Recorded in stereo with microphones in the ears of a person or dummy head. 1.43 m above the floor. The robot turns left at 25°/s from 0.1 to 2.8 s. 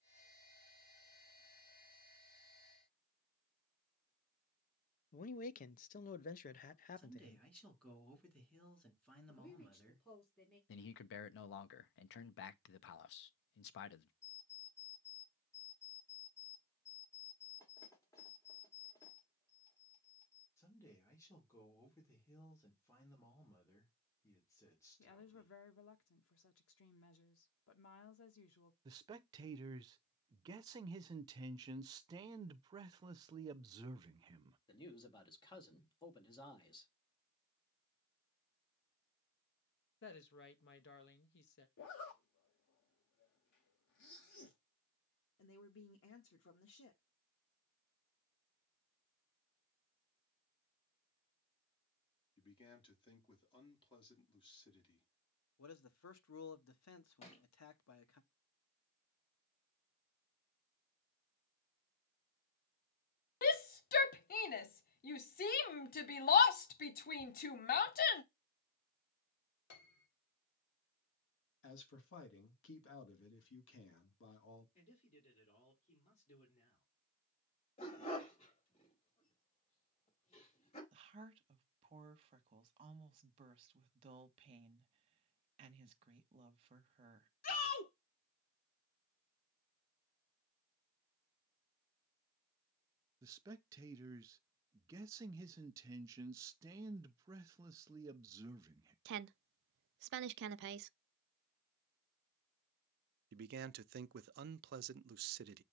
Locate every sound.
5.1 s a man speaking: 45° left (ahead or behind), 0.7 m
7.0 s a man speaking: 10° left (ahead or behind), 3.5 m
9.3 s a woman speaking: 10° left (ahead or behind), 3.5 m
10.7 s a man speaking: 65° left (ahead or behind), 0.7 m
14.2 s an alarm clock: 20° left (ahead or behind), 2.5 m
20.6 s a man speaking: 20° left (ahead or behind), 2.5 m
25.0 s a woman speaking: 55° left (ahead or behind), 1.0 m
28.9 s a man speaking: 25° right (ahead or behind), 0.5 m
34.7 s a man speaking: 25° left (ahead or behind), 2 m
40.0 s a woman speaking: 65° left (ahead or behind), 1.4 m
41.8 s a zipper: 50° left (ahead or behind), 1.5 m
45.4 s a woman speaking: 55° left (ahead or behind), 1.1 m
52.4 s a man speaking: 30° left (ahead or behind), 3.5 m
55.6 s a man speaking: 70° left (ahead or behind), 1.0 m
57.2 s a thud: 35° left (ahead or behind), 3.5 m
63.4 s a shout: 40° left (ahead or behind), 0.8 m
69.7 s a piano: 90° left, 1.5 m
71.6 s a man speaking: 75° left (ahead or behind), 2 m
74.8 s a man speaking: 40° left (ahead or behind), 4 m
77.8 s a dog barking: 35° left (ahead or behind), 3 m
80.9 s a woman speaking: 35° right (ahead or behind), 1.3 m
87.4 s a shout: 35° left (ahead or behind), 1.5 m
93.2 s a man speaking: 20° right (ahead or behind), 0.7 m
99.0 s a woman speaking: 70° right (ahead or behind), 0.6 m
103.3 s a man speaking: 55° right (ahead or behind), 0.5 m